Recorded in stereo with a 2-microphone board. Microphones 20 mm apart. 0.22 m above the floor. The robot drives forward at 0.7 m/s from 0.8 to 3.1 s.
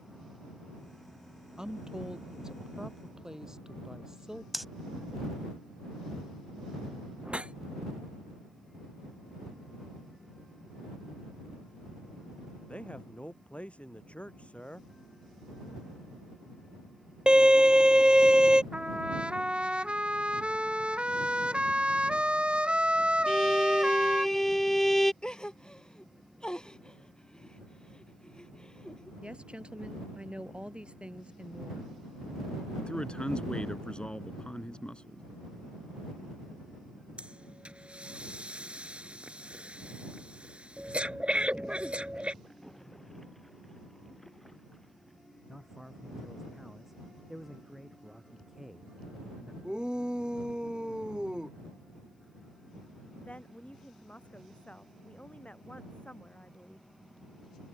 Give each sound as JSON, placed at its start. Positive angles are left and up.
{"t": 1.6, "sound": "a woman speaking", "side_deg": -40}
{"t": 4.5, "sound": "breathing", "side_deg": 0}
{"t": 7.2, "sound": "a whoosh", "side_deg": -65}
{"t": 12.7, "sound": "a man speaking", "side_deg": 85}
{"t": 17.3, "sound": "a violin", "side_deg": -50}
{"t": 18.7, "sound": "a trumpet", "side_deg": -55}
{"t": 23.3, "sound": "a violin", "side_deg": 20}
{"t": 25.2, "sound": "a gasp", "side_deg": 45}
{"t": 29.2, "sound": "a woman speaking", "side_deg": -65}
{"t": 32.8, "sound": "a man speaking", "side_deg": 55}
{"t": 37.2, "sound": "breathing", "side_deg": -70}
{"t": 42.4, "sound": "a splash", "side_deg": 20}
{"t": 45.5, "sound": "a man speaking", "side_deg": -10}
{"t": 49.6, "sound": "a shout", "side_deg": -35}
{"t": 53.2, "sound": "a woman speaking", "side_deg": 85}